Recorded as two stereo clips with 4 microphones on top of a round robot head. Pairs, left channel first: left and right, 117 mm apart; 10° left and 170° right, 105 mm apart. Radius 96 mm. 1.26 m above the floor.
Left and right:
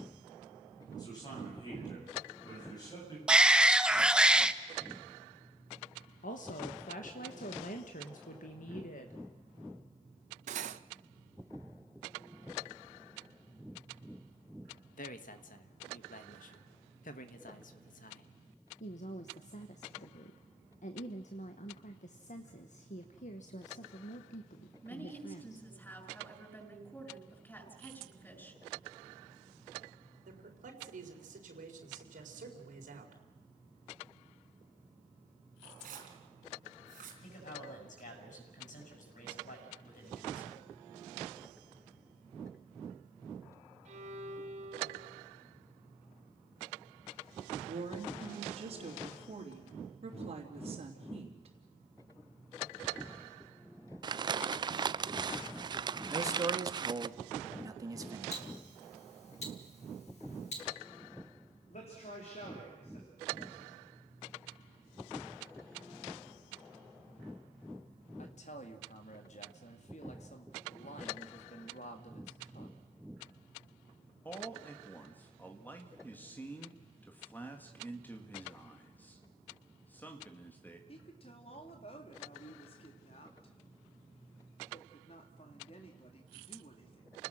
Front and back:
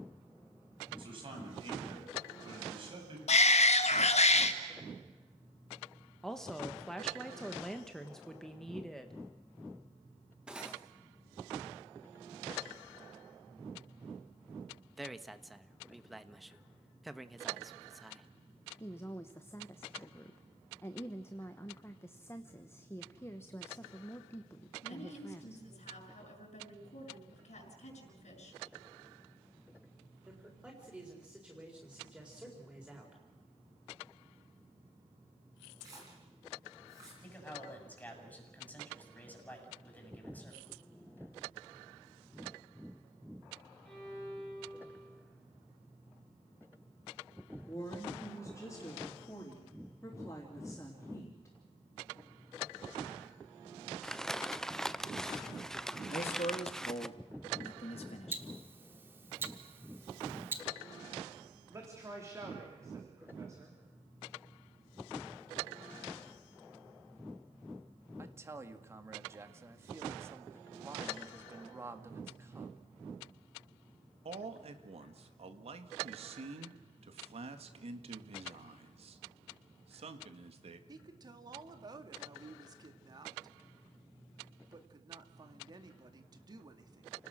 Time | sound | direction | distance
1.0 | a man speaking | 155° left | 8 m
3.3 | a shout | 10° right | 1.2 m
6.2 | a woman speaking | 95° left | 1.2 m
10.5 | cutlery clinking | 85° right | 0.5 m
14.9 | a man speaking | 100° left | 1.3 m
18.8 | a woman speaking | 75° left | 1.2 m
24.8 | a woman speaking | 15° left | 7 m
30.2 | a man speaking | 90° right | 4.5 m
35.8 | a splash | 100° right | 4.5 m
37.2 | a man speaking | 85° left | 7.5 m
43.9 | a violin | 75° right | 2.5 m
47.7 | a woman speaking | 65° right | 3 m
54.0 | crumpling | 75° right | 0.5 m
56.1 | a man speaking | 30° right | 1.6 m
58.3 | ticking | 130° left | 1.0 m
61.7 | a man speaking | 130° left | 3.5 m
68.2 | a man speaking | 125° left | 1.9 m
74.2 | a man speaking | 165° left | 1.9 m
80.9 | a woman speaking | 140° left | 2 m